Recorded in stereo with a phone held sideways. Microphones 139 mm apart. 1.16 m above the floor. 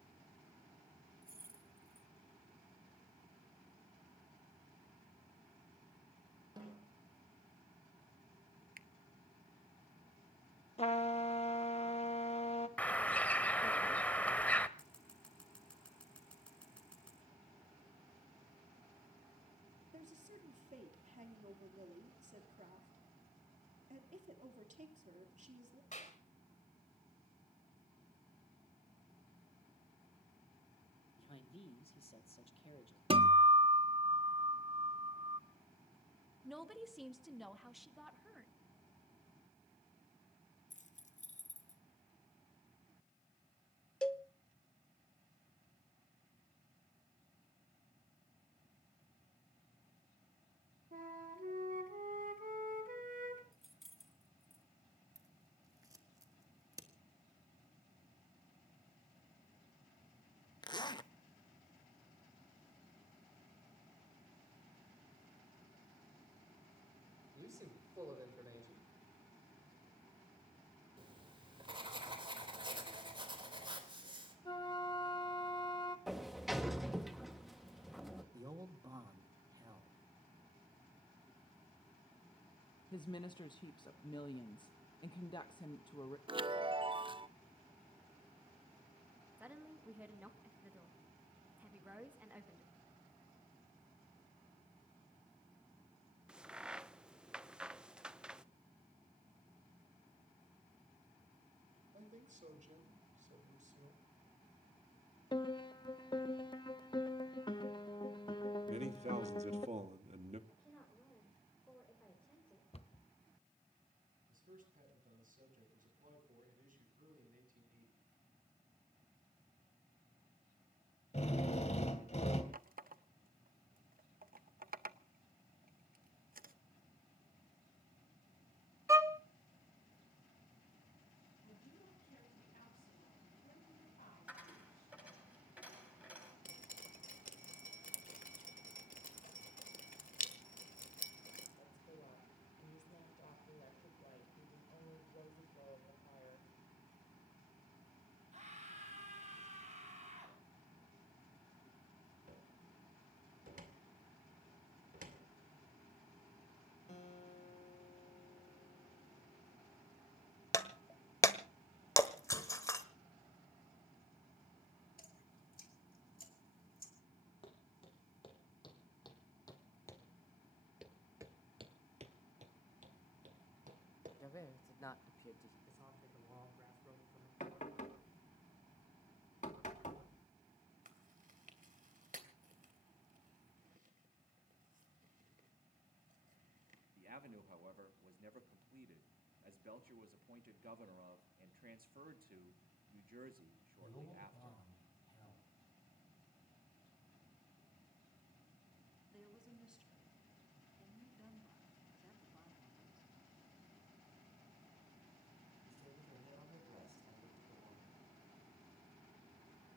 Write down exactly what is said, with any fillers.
There's a certain fate hanging over Lily, said Kraft, and if it overtakes her, she is... Behind these, he said, such carriages. Nobody seems to know how she got hurt. You seem full of information. The old bond held. His ministers heaps up millions and conducts him to a... Ri- Suddenly, we heard a knock at the door. Tabby rose and opened it. I think so, Jim, said Lucille. Many thousands had fallen, and no... I cannot run, or if I attempted... His first patent on the subject was applied for and issued early in eighteen eighty. Javert did not appear to his arm like a long grass growing from it. The avenue, however, was never completed, as Belcher was appointed governor of and transferred to New Jersey shortly after. There was a mystery. Henry Dunbar was at the bottom of it.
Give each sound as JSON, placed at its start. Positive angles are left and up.
{"t": 1.2, "sound": "keys jangling", "side_deg": -80, "distance_m": 1.1}
{"t": 6.6, "sound": "a snare drum", "side_deg": -30, "distance_m": 8.5}
{"t": 8.8, "sound": "a finger snap", "side_deg": -80, "distance_m": 0.9}
{"t": 10.8, "sound": "a trumpet", "side_deg": 45, "distance_m": 1.1}
{"t": 12.8, "sound": "a bird", "side_deg": 10, "distance_m": 1.0}
{"t": 14.8, "sound": "scissors", "side_deg": 10, "distance_m": 6.5}
{"t": 19.9, "sound": "a woman speaking", "side_deg": -55, "distance_m": 3.0}
{"t": 25.9, "sound": "a clap", "side_deg": 55, "distance_m": 4.5}
{"t": 31.2, "sound": "a man speaking", "side_deg": 40, "distance_m": 2.0}
{"t": 33.1, "sound": "a guitar", "side_deg": -40, "distance_m": 1.0}
{"t": 36.4, "sound": "a woman speaking", "side_deg": 0, "distance_m": 1.6}
{"t": 40.7, "sound": "keys jangling", "side_deg": 55, "distance_m": 0.6}
{"t": 44.0, "sound": "a cowbell", "side_deg": 5, "distance_m": 0.6}
{"t": 50.9, "sound": "a flute", "side_deg": -75, "distance_m": 3.0}
{"t": 53.5, "sound": "keys jangling", "side_deg": 0, "distance_m": 1.4}
{"t": 55.1, "sound": "scissors", "side_deg": -25, "distance_m": 1.8}
{"t": 60.6, "sound": "a zipper", "side_deg": 30, "distance_m": 0.7}
{"t": 67.3, "sound": "a man speaking", "side_deg": -20, "distance_m": 5.5}
{"t": 71.0, "sound": "writing", "side_deg": -35, "distance_m": 3.5}
{"t": 74.5, "sound": "a flute", "side_deg": 30, "distance_m": 1.4}
{"t": 76.1, "sound": "a sliding door", "side_deg": 0, "distance_m": 1.7}
{"t": 78.3, "sound": "a man speaking", "side_deg": -25, "distance_m": 1.8}
{"t": 82.9, "sound": "a woman speaking", "side_deg": 30, "distance_m": 0.9}
{"t": 86.3, "sound": "a chime", "side_deg": -35, "distance_m": 0.6}
{"t": 89.4, "sound": "a woman speaking", "side_deg": -10, "distance_m": 2.0}
{"t": 96.3, "sound": "a crack", "side_deg": -5, "distance_m": 0.6}
{"t": 101.9, "sound": "a woman speaking", "side_deg": -60, "distance_m": 4.5}
{"t": 105.3, "sound": "a piano", "side_deg": 30, "distance_m": 0.8}
{"t": 108.7, "sound": "a man speaking", "side_deg": -50, "distance_m": 1.8}
{"t": 110.5, "sound": "a woman speaking", "side_deg": 10, "distance_m": 5.5}
{"t": 112.7, "sound": "a cupboard door", "side_deg": 45, "distance_m": 1.2}
{"t": 114.3, "sound": "a man speaking", "side_deg": -70, "distance_m": 7.0}
{"t": 121.1, "sound": "a drill", "side_deg": 50, "distance_m": 2.5}
{"t": 122.5, "sound": "a running tap", "side_deg": -80, "distance_m": 0.8}
{"t": 128.9, "sound": "a violin", "side_deg": -20, "distance_m": 0.6}
{"t": 131.4, "sound": "a woman speaking", "side_deg": 65, "distance_m": 8.5}
{"t": 134.3, "sound": "a dropped coin", "side_deg": -10, "distance_m": 9.0}
{"t": 136.4, "sound": "dripping", "side_deg": 65, "distance_m": 1.7}
{"t": 141.6, "sound": "a woman speaking", "side_deg": 60, "distance_m": 6.0}
{"t": 148.3, "sound": "a scream", "side_deg": -50, "distance_m": 9.0}
{"t": 152.3, "sound": "a cupboard door", "side_deg": -70, "distance_m": 2.0}
{"t": 156.9, "sound": "a guitar", "side_deg": 50, "distance_m": 1.8}
{"t": 160.5, "sound": "breaking glass", "side_deg": 20, "distance_m": 1.3}
{"t": 165.0, "sound": "dripping", "side_deg": 80, "distance_m": 3.0}
{"t": 167.4, "sound": "footsteps", "side_deg": 40, "distance_m": 4.5}
{"t": 174.2, "sound": "a man speaking", "side_deg": 20, "distance_m": 1.4}
{"t": 175.7, "sound": "a man speaking", "side_deg": -20, "distance_m": 4.0}
{"t": 177.4, "sound": "knocking", "side_deg": 55, "distance_m": 2.5}
{"t": 180.8, "sound": "chewing", "side_deg": -65, "distance_m": 2.5}
{"t": 187.0, "sound": "a man speaking", "side_deg": -85, "distance_m": 1.9}
{"t": 193.8, "sound": "a man speaking", "side_deg": 30, "distance_m": 5.5}
{"t": 199.1, "sound": "a woman speaking", "side_deg": -5, "distance_m": 3.5}
{"t": 205.7, "sound": "a man speaking", "side_deg": -45, "distance_m": 7.0}